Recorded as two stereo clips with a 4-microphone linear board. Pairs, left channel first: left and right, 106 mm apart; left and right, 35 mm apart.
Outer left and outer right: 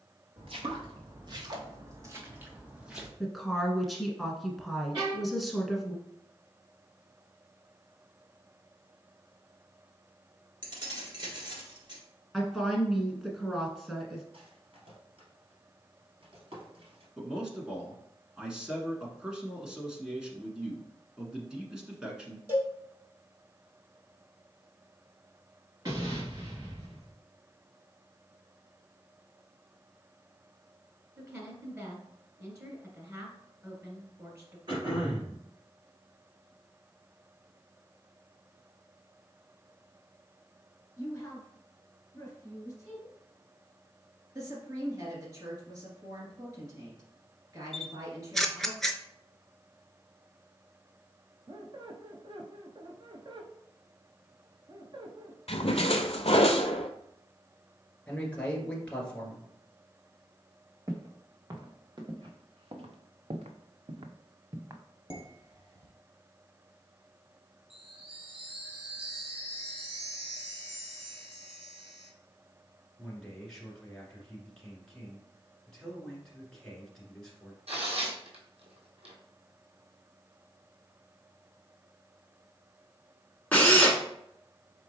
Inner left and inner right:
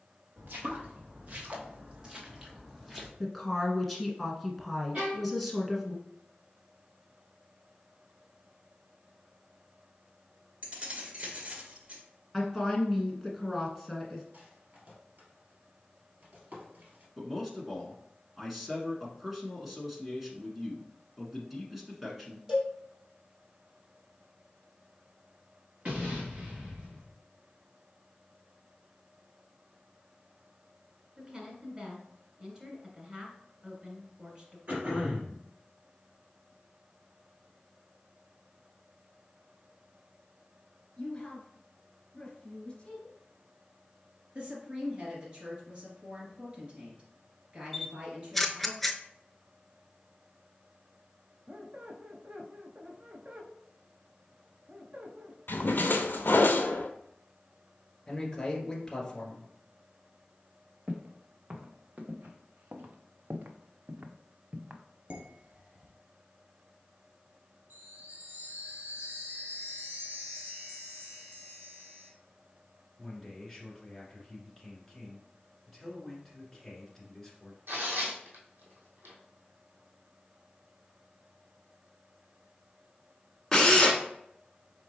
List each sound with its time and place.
0.4 s footsteps: 60° right (ahead or behind), 1.8 m; by 3.1 s 5° right (ahead or behind), 1.5 m
3.2 s a woman speaking: centre (ahead or behind), 1.1 m
4.9 s a violin: 35° right (ahead or behind), 2.5 m
10.6 s keys jangling: 45° right (ahead or behind), 1.6 m
12.3 s a woman speaking: centre (ahead or behind), 1.4 m
14.3 s a rattle: 60° right (ahead or behind), 2.5 m
17.2 s a man speaking: 5° right (ahead or behind), 1.1 m
22.5 s a cowbell: 20° right (ahead or behind), 2.5 m
25.9 s an explosion: 40° right (ahead or behind), 2.5 m
31.2 s a woman speaking: 30° right (ahead or behind), 1.8 m
34.7 s throat clearing: 45° right (ahead or behind), 2.5 m
41.0 s a woman speaking: 15° left (ahead or behind), 1.9 m
44.4 s a woman speaking: 35° right (ahead or behind), 2.5 m
47.7 s a camera shutter: 5° left (ahead or behind), 0.5 m
51.5 s a squeak: 55° right (ahead or behind), 0.8 m
55.5 s a splash: 75° left (ahead or behind), 0.6 m
58.1 s a man speaking: 10° left (ahead or behind), 1.6 m
60.9 s footsteps: 35° right (ahead or behind), 2 m; by 64.8 s 30° right (ahead or behind), 1.0 m
65.1 s dishes clattering: 40° right (ahead or behind), 1.5 m
67.7 s a chime: 65° right (ahead or behind), 1.8 m
73.0 s a man speaking: 5° left (ahead or behind), 2.0 m
77.7 s tearing paper: 70° right (ahead or behind), 1.8 m
83.5 s a drill: 15° left (ahead or behind), 1.3 m